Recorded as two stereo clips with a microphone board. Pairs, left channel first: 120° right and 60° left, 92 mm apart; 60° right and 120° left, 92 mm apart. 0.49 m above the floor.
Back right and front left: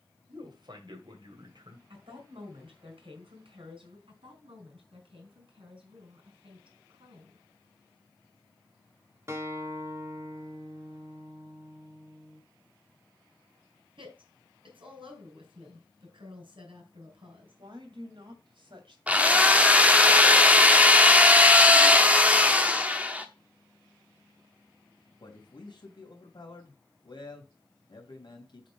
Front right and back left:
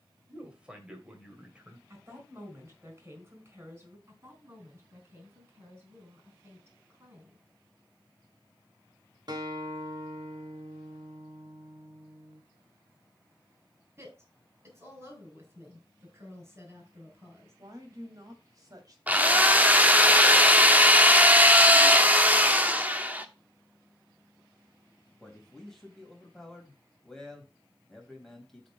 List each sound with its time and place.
0.3 s a man speaking: 45° left, 1.9 m
1.9 s a woman speaking: 55° left, 4 m
4.1 s a woman speaking: 60° left, 4.5 m
9.3 s a guitar: 110° left, 1.2 m
14.0 s a woman speaking: 60° left, 4.5 m
17.6 s a woman speaking: 75° left, 2.5 m
19.1 s a drill: 95° left, 0.9 m
25.2 s a man speaking: 145° right, 3 m